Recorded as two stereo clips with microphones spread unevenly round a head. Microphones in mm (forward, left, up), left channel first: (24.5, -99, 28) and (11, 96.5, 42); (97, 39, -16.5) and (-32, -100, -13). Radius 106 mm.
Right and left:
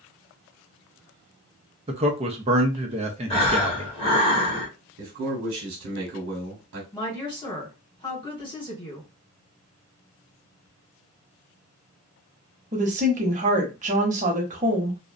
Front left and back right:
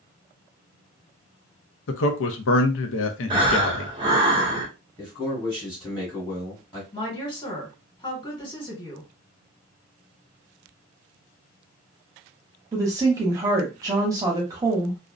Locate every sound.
1.9 s a man speaking: 35° left, 0.6 m
3.3 s breathing: 120° right, 1.0 m
5.0 s a man speaking: 125° left, 0.9 m
6.9 s a woman speaking: 20° right, 1.5 m
12.7 s a woman speaking: 150° left, 0.7 m